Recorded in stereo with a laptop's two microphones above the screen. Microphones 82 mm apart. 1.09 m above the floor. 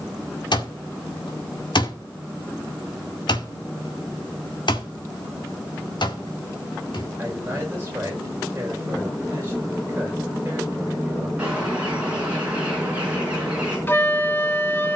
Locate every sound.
0.5 s an alarm clock: 75° left (ahead or behind), 2.0 m
7.2 s a man speaking: 25° right (ahead or behind), 4.5 m
11.4 s a bird: 15° right (ahead or behind), 5 m
13.9 s a flute: 25° left (ahead or behind), 1.2 m